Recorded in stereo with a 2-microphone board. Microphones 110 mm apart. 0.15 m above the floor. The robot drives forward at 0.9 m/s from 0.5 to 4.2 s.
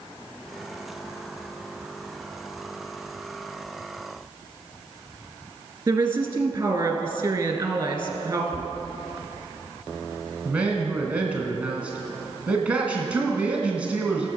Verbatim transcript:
The resisting power of the Syrian allies, how... The man who had entered announced, "They've captured two of the engine stealers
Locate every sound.
5.9 s a woman speaking: 25° right (ahead or behind), 1.9 m
8.5 s knocking: 50° left (ahead or behind), 4 m
10.4 s a man speaking: 10° right (ahead or behind), 1.2 m